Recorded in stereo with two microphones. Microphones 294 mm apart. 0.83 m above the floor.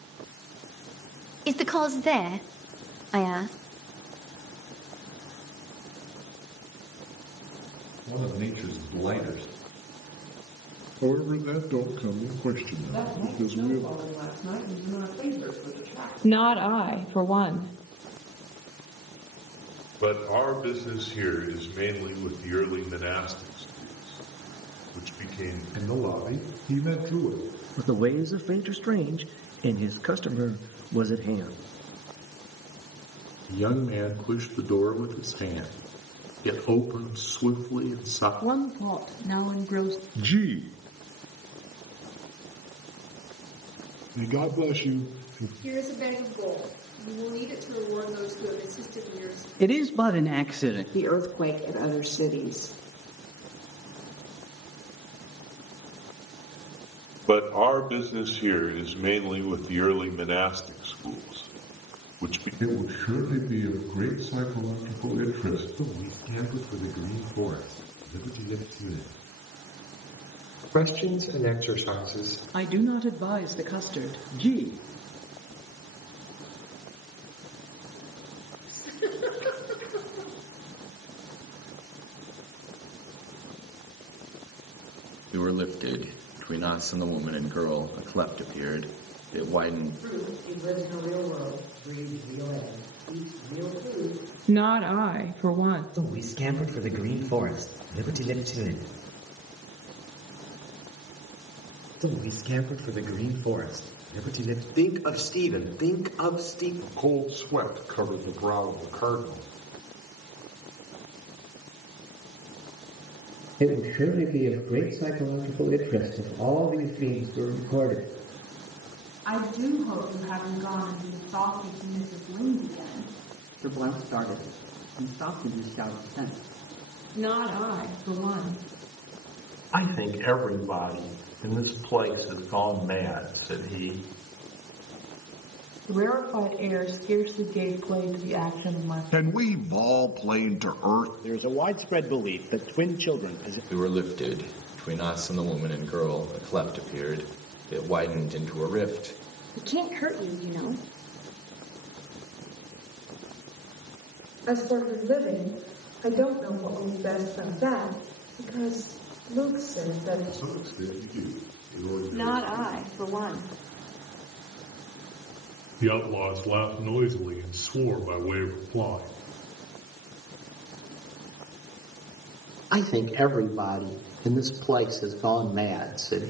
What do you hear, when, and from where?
1.5 s a woman speaking: centre (ahead or behind), 0.6 m
8.1 s a man speaking: 45° right (ahead or behind), 7 m
11.0 s a man speaking: 45° right (ahead or behind), 1.0 m
12.9 s a woman speaking: 15° left (ahead or behind), 10 m
16.2 s a woman speaking: 20° left (ahead or behind), 0.8 m
20.0 s a man speaking: 40° left (ahead or behind), 3.5 m
25.7 s a man speaking: 80° right, 4 m
27.8 s a man speaking: 45° right (ahead or behind), 0.7 m
33.5 s a man speaking: 70° left (ahead or behind), 1.7 m
38.4 s a woman speaking: 35° left (ahead or behind), 0.9 m
40.1 s a man speaking: 45° right (ahead or behind), 0.6 m
44.1 s a man speaking: 75° right (ahead or behind), 1.4 m
45.6 s a woman speaking: 40° right (ahead or behind), 6.5 m
49.6 s a man speaking: 5° left (ahead or behind), 0.6 m
50.9 s a woman speaking: 60° left (ahead or behind), 1.5 m
57.3 s a man speaking: 20° right (ahead or behind), 1.4 m
62.6 s a man speaking: 40° right (ahead or behind), 5.5 m
65.8 s a man speaking: 70° left (ahead or behind), 2 m
70.7 s a man speaking: 50° left (ahead or behind), 2.5 m
72.5 s a woman speaking: 40° right (ahead or behind), 1.0 m
74.3 s a man speaking: 5° left (ahead or behind), 1.3 m
78.7 s a giggle: 40° left (ahead or behind), 5 m
85.3 s a man speaking: 55° right (ahead or behind), 1.1 m
90.0 s a man speaking: 55° right (ahead or behind), 9 m
94.5 s a woman speaking: 40° right (ahead or behind), 0.6 m
95.9 s a man speaking: 35° right (ahead or behind), 2.5 m
102.0 s a man speaking: 55° right (ahead or behind), 2.5 m
104.8 s a man speaking: 55° left (ahead or behind), 2.0 m
106.8 s a man speaking: 75° right (ahead or behind), 2.5 m
113.6 s a man speaking: 30° right (ahead or behind), 4 m
119.2 s a woman speaking: 60° right (ahead or behind), 4.5 m
123.6 s a man speaking: 50° right (ahead or behind), 1.5 m
127.2 s a woman speaking: 30° right (ahead or behind), 4 m
129.7 s a man speaking: 5° left (ahead or behind), 3.5 m
135.9 s a woman speaking: 70° right (ahead or behind), 4 m
139.1 s a man speaking: 65° left (ahead or behind), 0.7 m
141.2 s a man speaking: 25° left (ahead or behind), 0.7 m
143.7 s a man speaking: centre (ahead or behind), 2.5 m
149.6 s a woman speaking: 35° right (ahead or behind), 1.3 m
154.5 s a woman speaking: 40° right (ahead or behind), 4 m
160.3 s a man speaking: 60° right (ahead or behind), 8.5 m
162.1 s a woman speaking: 5° right (ahead or behind), 1.8 m
165.8 s a man speaking: 55° right (ahead or behind), 2.5 m
172.7 s a man speaking: 15° right (ahead or behind), 2 m